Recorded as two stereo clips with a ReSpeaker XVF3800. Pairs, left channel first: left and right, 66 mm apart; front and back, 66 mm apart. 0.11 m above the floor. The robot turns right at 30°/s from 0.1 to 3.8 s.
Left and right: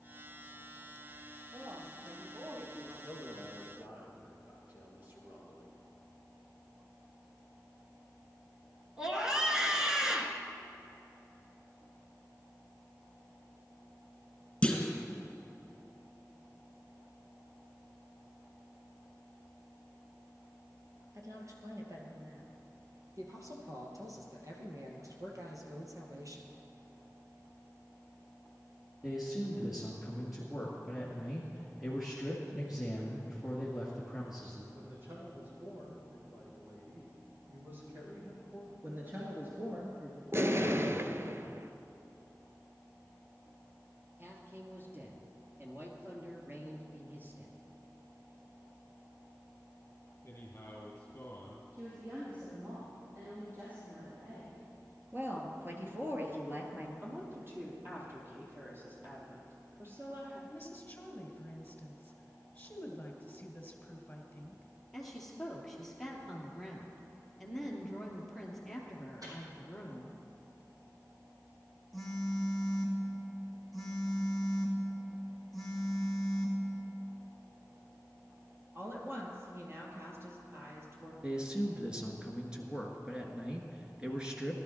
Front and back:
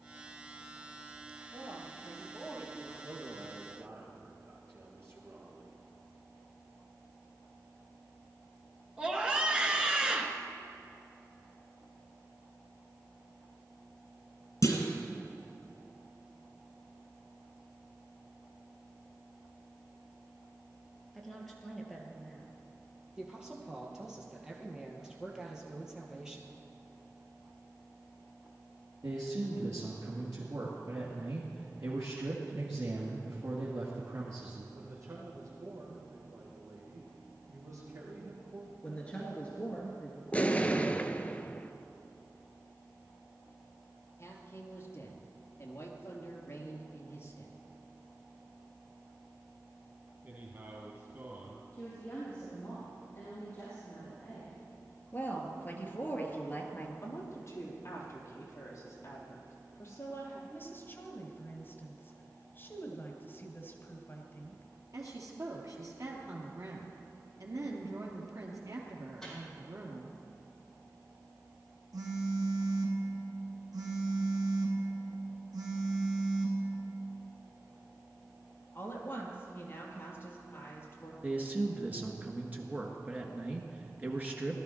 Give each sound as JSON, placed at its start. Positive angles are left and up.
{"t": 1.5, "sound": "a woman speaking", "azimuth_deg": -135, "distance_m": 4.5}
{"t": 3.0, "sound": "a man speaking", "azimuth_deg": -160, "distance_m": 3.0}
{"t": 9.0, "sound": "a scream", "azimuth_deg": -145, "distance_m": 1.2}
{"t": 14.6, "sound": "a clunk", "azimuth_deg": 15, "distance_m": 1.7}
{"t": 21.1, "sound": "a woman speaking", "azimuth_deg": -90, "distance_m": 2.0}
{"t": 23.2, "sound": "a man speaking", "azimuth_deg": -100, "distance_m": 2.5}
{"t": 29.0, "sound": "a man speaking", "azimuth_deg": 180, "distance_m": 2.5}
{"t": 34.7, "sound": "a man speaking", "azimuth_deg": -150, "distance_m": 4.5}
{"t": 38.8, "sound": "a man speaking", "azimuth_deg": -60, "distance_m": 1.8}
{"t": 40.3, "sound": "an explosion", "azimuth_deg": -60, "distance_m": 0.6}
{"t": 44.2, "sound": "a man speaking", "azimuth_deg": -40, "distance_m": 2.5}
{"t": 50.2, "sound": "a man speaking", "azimuth_deg": 140, "distance_m": 2.0}
{"t": 51.7, "sound": "a woman speaking", "azimuth_deg": -55, "distance_m": 4.5}
{"t": 55.1, "sound": "a woman speaking", "azimuth_deg": -50, "distance_m": 2.0}
{"t": 57.0, "sound": "a woman speaking", "azimuth_deg": -40, "distance_m": 3.5}
{"t": 60.5, "sound": "a woman speaking", "azimuth_deg": 25, "distance_m": 1.4}
{"t": 64.9, "sound": "a woman speaking", "azimuth_deg": 175, "distance_m": 2.5}
{"t": 69.2, "sound": "a microwave", "azimuth_deg": -80, "distance_m": 4.0}
{"t": 71.9, "sound": "a phone buzzing", "azimuth_deg": 180, "distance_m": 2.5}
{"t": 78.8, "sound": "a woman speaking", "azimuth_deg": -50, "distance_m": 3.0}
{"t": 81.2, "sound": "a man speaking", "azimuth_deg": -150, "distance_m": 1.5}